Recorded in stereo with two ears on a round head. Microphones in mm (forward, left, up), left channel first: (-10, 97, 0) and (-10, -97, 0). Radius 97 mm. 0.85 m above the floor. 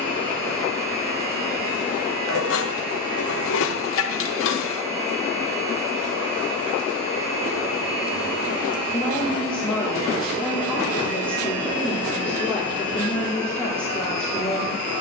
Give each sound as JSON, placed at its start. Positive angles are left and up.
{"t": 2.3, "sound": "dishes clattering", "side_deg": 70, "distance_m": 0.7}
{"t": 8.9, "sound": "a woman speaking", "side_deg": 5, "distance_m": 2.0}